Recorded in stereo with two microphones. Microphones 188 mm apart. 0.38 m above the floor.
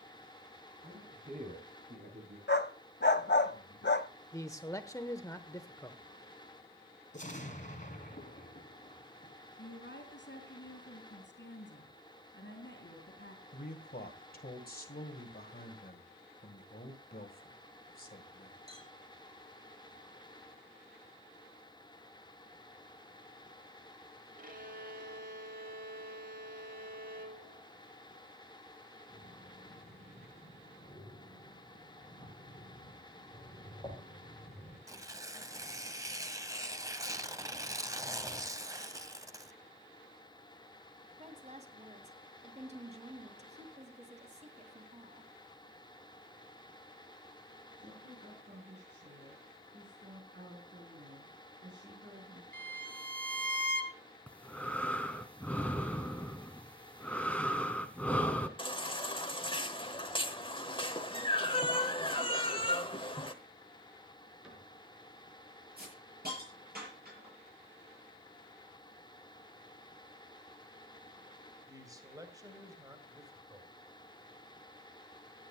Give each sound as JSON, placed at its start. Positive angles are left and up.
{"t": 0.8, "sound": "a man speaking", "side_deg": -30, "distance_m": 4.5}
{"t": 2.5, "sound": "a dog barking", "side_deg": 70, "distance_m": 0.6}
{"t": 4.3, "sound": "a man speaking", "side_deg": 15, "distance_m": 0.8}
{"t": 7.1, "sound": "an explosion", "side_deg": 45, "distance_m": 2.5}
{"t": 9.6, "sound": "a woman speaking", "side_deg": 70, "distance_m": 3.0}
{"t": 13.5, "sound": "a man speaking", "side_deg": 50, "distance_m": 1.9}
{"t": 18.7, "sound": "a clink", "side_deg": -35, "distance_m": 4.0}
{"t": 24.4, "sound": "a violin", "side_deg": -50, "distance_m": 2.5}
{"t": 29.1, "sound": "breathing", "side_deg": 15, "distance_m": 8.0}
{"t": 34.9, "sound": "tearing paper", "side_deg": -20, "distance_m": 0.9}
{"t": 41.2, "sound": "a woman speaking", "side_deg": -40, "distance_m": 2.5}
{"t": 47.8, "sound": "a woman speaking", "side_deg": -70, "distance_m": 4.5}
{"t": 52.5, "sound": "a violin", "side_deg": -50, "distance_m": 1.7}
{"t": 54.3, "sound": "breathing", "side_deg": 5, "distance_m": 1.1}
{"t": 58.6, "sound": "a baby crying", "side_deg": 25, "distance_m": 1.1}
{"t": 64.4, "sound": "a cupboard door", "side_deg": -5, "distance_m": 4.5}
{"t": 65.8, "sound": "a hiss", "side_deg": -55, "distance_m": 7.5}
{"t": 71.7, "sound": "a man speaking", "side_deg": -20, "distance_m": 2.5}